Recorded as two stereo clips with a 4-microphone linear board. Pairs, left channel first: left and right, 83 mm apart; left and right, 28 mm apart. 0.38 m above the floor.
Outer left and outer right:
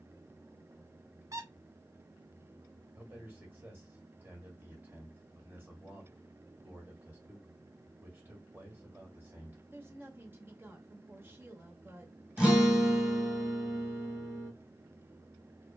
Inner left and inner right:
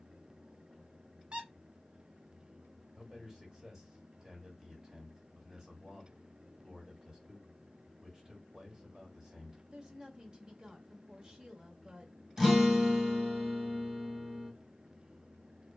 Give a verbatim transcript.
No better success attended the attempt of Nesavois, Lord of Testuque, which took place about the same time. There's nothing to be got from poor Sheila, but...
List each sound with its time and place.
1.3 s a squeak: 45° right (ahead or behind), 0.7 m
3.0 s a man speaking: 25° right (ahead or behind), 1.7 m
9.7 s a woman speaking: 30° right (ahead or behind), 1.0 m
12.4 s a guitar: 10° right (ahead or behind), 1.2 m